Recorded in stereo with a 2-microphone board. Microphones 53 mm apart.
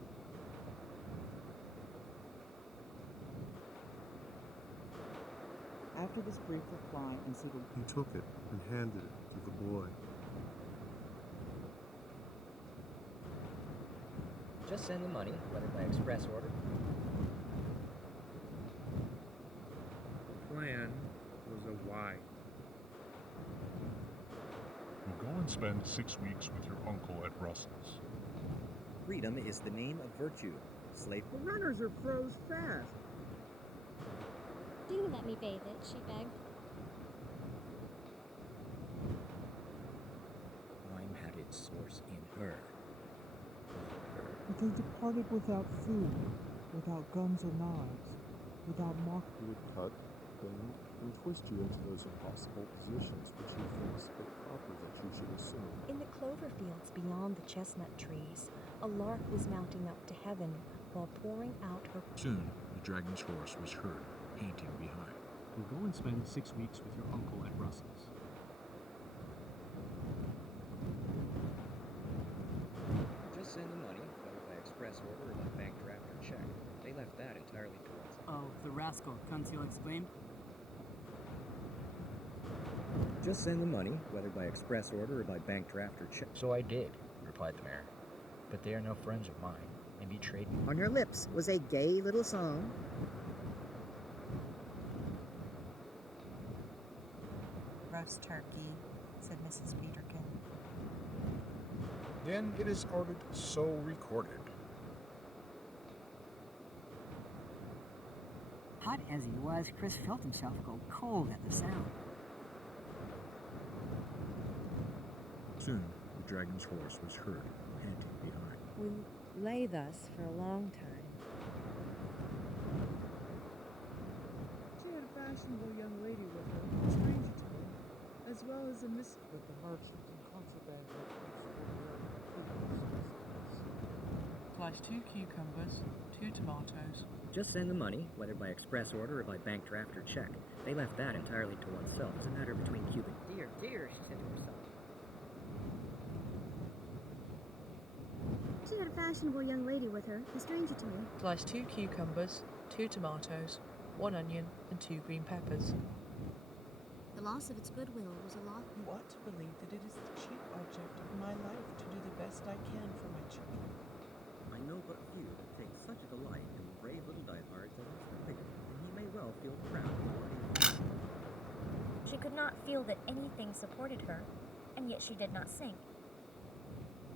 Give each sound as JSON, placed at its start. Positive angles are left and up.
{"t": 6.0, "sound": "a woman speaking", "side_deg": 80}
{"t": 7.8, "sound": "a man speaking", "side_deg": 55}
{"t": 14.7, "sound": "a man speaking", "side_deg": -20}
{"t": 20.3, "sound": "a man speaking", "side_deg": -35}
{"t": 25.1, "sound": "a man speaking", "side_deg": -25}
{"t": 29.1, "sound": "a man speaking", "side_deg": 55}
{"t": 31.3, "sound": "a woman speaking", "side_deg": -75}
{"t": 34.9, "sound": "a woman speaking", "side_deg": -5}
{"t": 40.8, "sound": "a man speaking", "side_deg": -15}
{"t": 44.5, "sound": "a woman speaking", "side_deg": -65}
{"t": 49.4, "sound": "a man speaking", "side_deg": 65}
{"t": 55.9, "sound": "a woman speaking", "side_deg": -20}
{"t": 62.2, "sound": "a man speaking", "side_deg": -5}
{"t": 65.6, "sound": "a man speaking", "side_deg": 0}
{"t": 73.3, "sound": "a man speaking", "side_deg": 20}
{"t": 78.3, "sound": "a man speaking", "side_deg": 45}
{"t": 83.2, "sound": "a man speaking", "side_deg": 55}
{"t": 86.3, "sound": "a man speaking", "side_deg": -25}
{"t": 90.7, "sound": "a man speaking", "side_deg": 75}
{"t": 97.9, "sound": "a woman speaking", "side_deg": -55}
{"t": 102.2, "sound": "a man speaking", "side_deg": 0}
{"t": 108.8, "sound": "a man speaking", "side_deg": -40}
{"t": 115.6, "sound": "a man speaking", "side_deg": 60}
{"t": 118.8, "sound": "a woman speaking", "side_deg": 0}
{"t": 124.8, "sound": "a woman speaking", "side_deg": 75}
{"t": 129.3, "sound": "a man speaking", "side_deg": -80}
{"t": 134.5, "sound": "a woman speaking", "side_deg": 30}
{"t": 137.3, "sound": "a man speaking", "side_deg": 35}
{"t": 143.3, "sound": "a man speaking", "side_deg": -35}
{"t": 148.7, "sound": "a woman speaking", "side_deg": -75}
{"t": 151.2, "sound": "a woman speaking", "side_deg": -20}
{"t": 157.2, "sound": "a woman speaking", "side_deg": 5}
{"t": 158.8, "sound": "a woman speaking", "side_deg": 5}
{"t": 164.5, "sound": "a man speaking", "side_deg": 45}
{"t": 170.6, "sound": "a camera shutter", "side_deg": -20}
{"t": 172.1, "sound": "a woman speaking", "side_deg": 45}